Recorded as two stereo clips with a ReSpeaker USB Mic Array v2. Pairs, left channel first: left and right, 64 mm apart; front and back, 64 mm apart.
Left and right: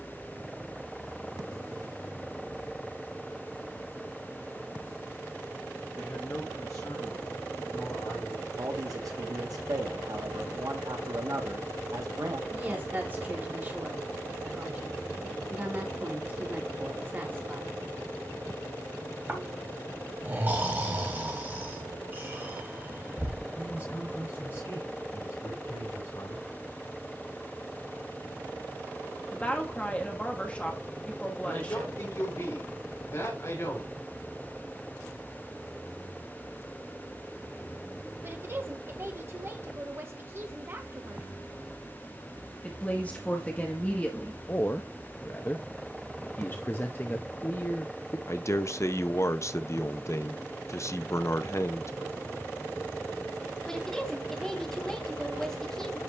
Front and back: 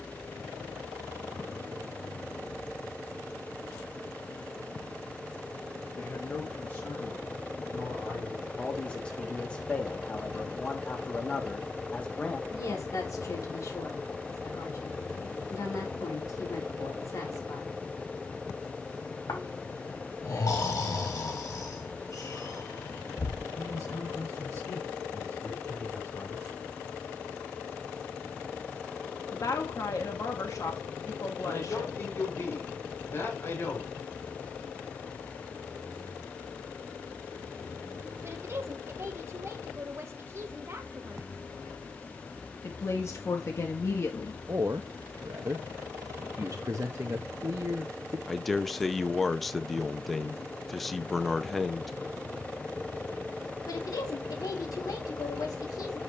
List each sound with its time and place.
6.0 s a man speaking: 45° left, 1.0 m; by 8.5 s 60° left, 3 m
8.6 s a man speaking: 75° right, 1.2 m
12.5 s a woman speaking: 30° right, 3 m
19.3 s snoring: 30° right, 3.5 m
23.6 s a man speaking: 35° left, 4 m
29.3 s a woman speaking: 20° left, 1.5 m
31.4 s a man speaking: 50° left, 3.5 m
38.2 s a woman speaking: 135° right, 1.1 m
42.6 s a woman speaking: 25° left, 1.3 m
44.5 s a man speaking: 145° left, 0.6 m
48.3 s a man speaking: 85° left, 0.6 m
53.7 s a woman speaking: 5° left, 1.9 m